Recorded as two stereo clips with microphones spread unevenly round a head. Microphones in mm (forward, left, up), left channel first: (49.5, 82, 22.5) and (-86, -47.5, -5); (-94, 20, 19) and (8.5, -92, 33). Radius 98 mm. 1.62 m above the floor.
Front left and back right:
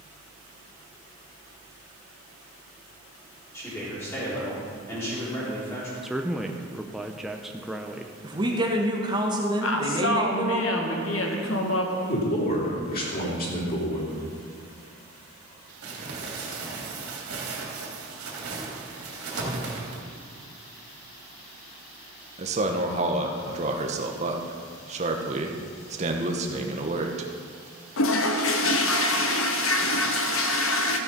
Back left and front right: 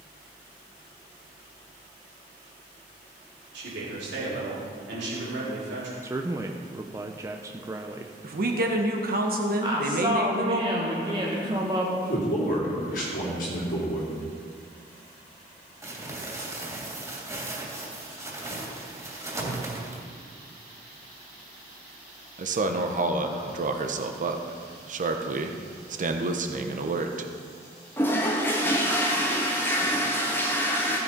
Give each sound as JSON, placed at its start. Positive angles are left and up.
{"t": 3.5, "sound": "a man speaking", "azimuth_deg": -35, "distance_m": 4.0}
{"t": 6.0, "sound": "a man speaking", "azimuth_deg": -30, "distance_m": 0.5}
{"t": 8.2, "sound": "a woman speaking", "azimuth_deg": -65, "distance_m": 1.6}
{"t": 9.6, "sound": "a woman speaking", "azimuth_deg": 20, "distance_m": 1.6}
{"t": 12.1, "sound": "a man speaking", "azimuth_deg": 85, "distance_m": 3.5}
{"t": 15.8, "sound": "crumpling", "azimuth_deg": -120, "distance_m": 3.0}
{"t": 22.4, "sound": "a man speaking", "azimuth_deg": -75, "distance_m": 1.1}
{"t": 28.0, "sound": "a toilet flushing", "azimuth_deg": 50, "distance_m": 0.9}